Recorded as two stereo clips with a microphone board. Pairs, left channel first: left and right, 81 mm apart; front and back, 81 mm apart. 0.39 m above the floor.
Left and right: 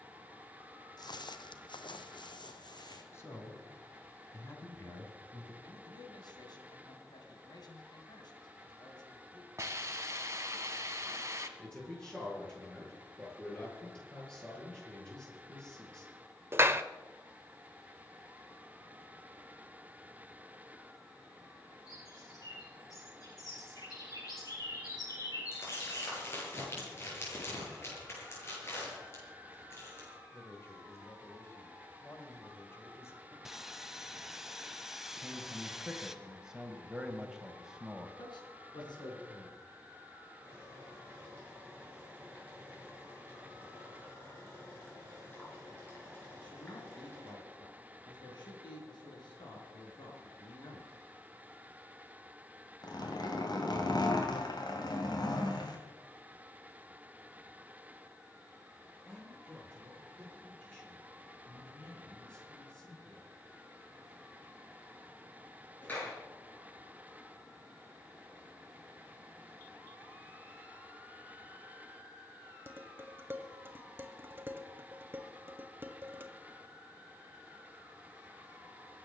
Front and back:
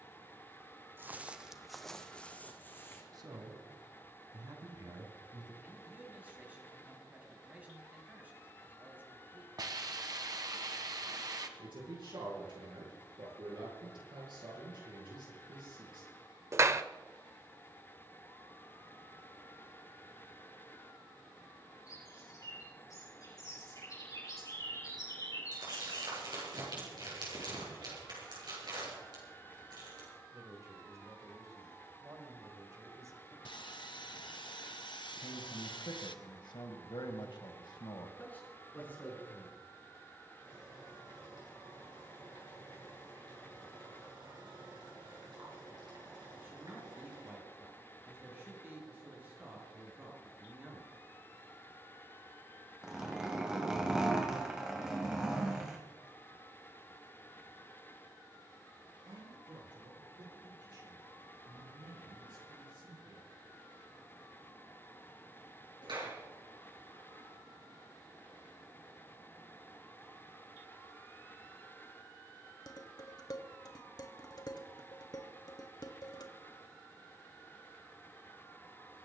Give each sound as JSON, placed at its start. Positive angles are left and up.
{"t": 1.0, "sound": "footsteps", "azimuth_deg": 115, "distance_m": 1.1}
{"t": 3.1, "sound": "a man speaking", "azimuth_deg": 145, "distance_m": 3.0}
{"t": 5.6, "sound": "a man speaking", "azimuth_deg": 110, "distance_m": 3.0}
{"t": 9.6, "sound": "a hiss", "azimuth_deg": -140, "distance_m": 1.4}
{"t": 11.6, "sound": "a man speaking", "azimuth_deg": 170, "distance_m": 8.0}
{"t": 16.5, "sound": "a clap", "azimuth_deg": -140, "distance_m": 0.8}
{"t": 21.9, "sound": "a bird", "azimuth_deg": 45, "distance_m": 8.5}
{"t": 25.5, "sound": "crumpling", "azimuth_deg": 150, "distance_m": 7.5}
{"t": 30.3, "sound": "a man speaking", "azimuth_deg": 140, "distance_m": 2.5}
{"t": 33.5, "sound": "sawing", "azimuth_deg": -5, "distance_m": 1.0}
{"t": 35.1, "sound": "a man speaking", "azimuth_deg": -10, "distance_m": 2.0}
{"t": 38.2, "sound": "a man speaking", "azimuth_deg": 70, "distance_m": 4.5}
{"t": 40.4, "sound": "boiling", "azimuth_deg": 155, "distance_m": 6.5}
{"t": 46.3, "sound": "a man speaking", "azimuth_deg": 115, "distance_m": 5.5}
{"t": 52.8, "sound": "a zipper", "azimuth_deg": 100, "distance_m": 3.0}
{"t": 59.0, "sound": "a man speaking", "azimuth_deg": 170, "distance_m": 8.5}
{"t": 65.8, "sound": "a clap", "azimuth_deg": 160, "distance_m": 7.0}
{"t": 72.7, "sound": "dishes clattering", "azimuth_deg": -30, "distance_m": 1.2}